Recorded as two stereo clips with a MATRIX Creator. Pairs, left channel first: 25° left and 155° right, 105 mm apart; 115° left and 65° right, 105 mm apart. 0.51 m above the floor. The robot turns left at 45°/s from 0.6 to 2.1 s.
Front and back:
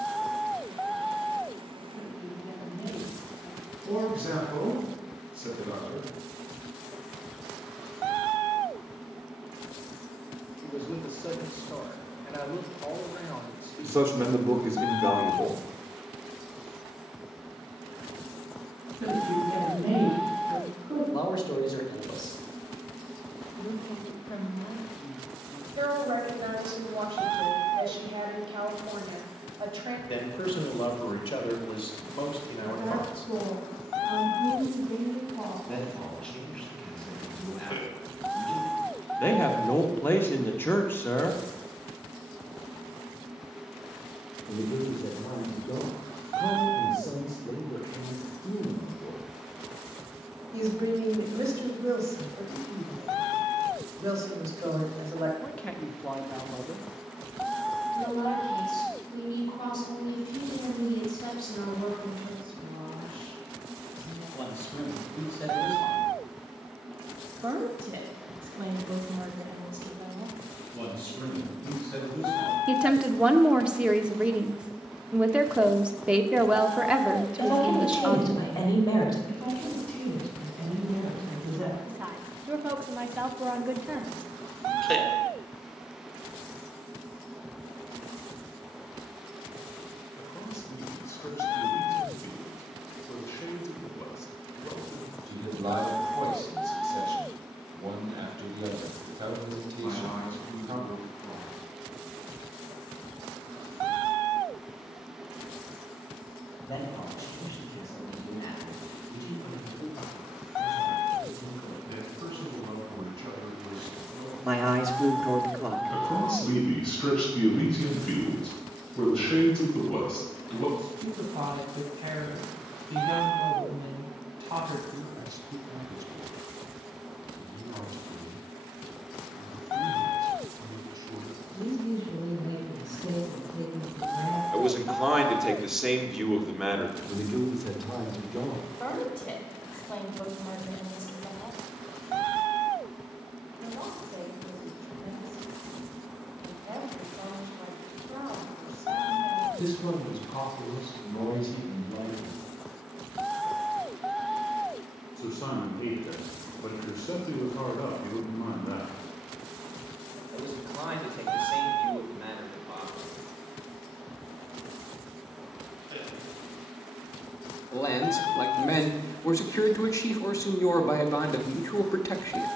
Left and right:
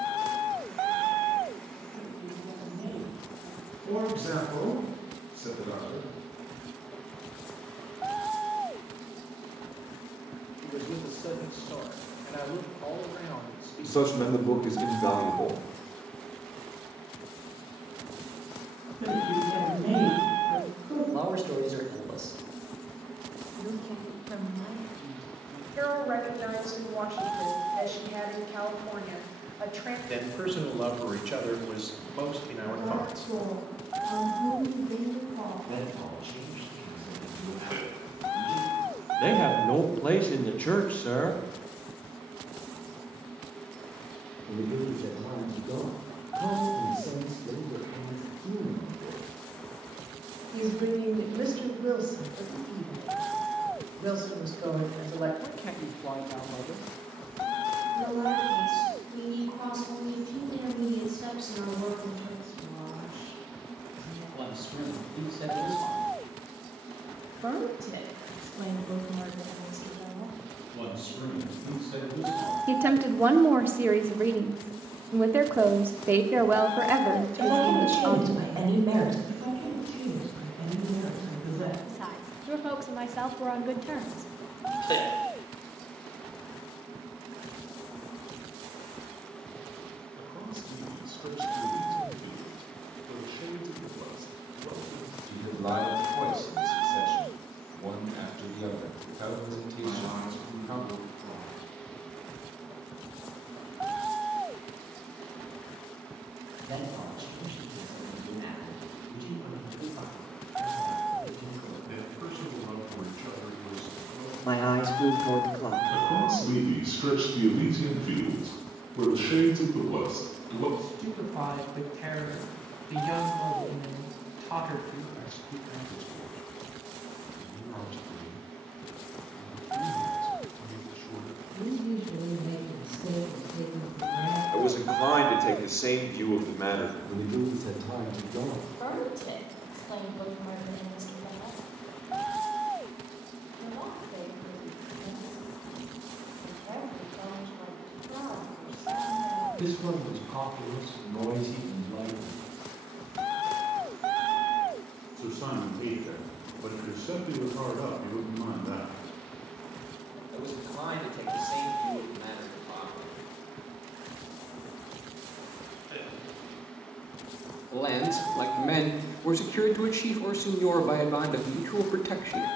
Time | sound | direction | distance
1.9 | a woman speaking | 35° right | 4 m
3.9 | a man speaking | 80° right | 4.5 m
10.6 | a man speaking | 65° left | 1.4 m
13.8 | a man speaking | 150° left | 0.9 m
19.0 | a woman speaking | 90° right | 4 m
21.1 | a man speaking | 10° right | 1.8 m
23.6 | a woman speaking | 15° left | 1.2 m
25.8 | a woman speaking | 125° right | 3 m
30.1 | a man speaking | 15° left | 1.5 m
32.6 | a woman speaking | 70° right | 3.5 m
35.6 | a man speaking | 55° right | 3 m
37.6 | a man speaking | 5° right | 1.9 m
39.2 | a man speaking | 55° left | 0.8 m
44.5 | a man speaking | 20° right | 1.3 m
50.5 | a woman speaking | 105° right | 2 m
55.4 | a man speaking | 80° left | 0.6 m
57.9 | a woman speaking | 20° right | 3 m
62.4 | a woman speaking | 125° right | 4.5 m
64.3 | a man speaking | 40° right | 2.5 m
67.4 | a woman speaking | 110° right | 0.8 m
70.7 | a man speaking | 60° right | 4 m
72.7 | a woman speaking | 95° right | 0.7 m
77.4 | a woman speaking | 20° right | 2.5 m
79.3 | a woman speaking | 55° right | 4.5 m
81.9 | a woman speaking | 145° right | 0.7 m
84.8 | a man speaking | 110° left | 1.0 m
90.2 | a man speaking | 35° right | 1.6 m
95.3 | a man speaking | 110° right | 2.5 m
99.8 | a man speaking | 50° right | 3.5 m
106.7 | a man speaking | 30° right | 3 m
111.9 | a man speaking | 115° right | 3.5 m
114.4 | a man speaking | 120° left | 0.8 m
115.9 | a man speaking | 60° right | 3 m
120.8 | a woman speaking | 125° right | 3 m
124.9 | a man speaking | 175° right | 1.3 m
131.5 | a man speaking | 25° right | 3.5 m
134.5 | a man speaking | 125° left | 1.0 m
137.1 | a man speaking | 70° right | 1.4 m
138.8 | a woman speaking | 90° left | 1.6 m
143.6 | a woman speaking | 100° right | 2 m
149.6 | a man speaking | 5° left | 2 m
155.2 | a man speaking | 20° right | 1.2 m
160.3 | a man speaking | 90° right | 2.5 m
165.8 | a man speaking | 115° right | 3.5 m
167.7 | a man speaking | 65° left | 0.9 m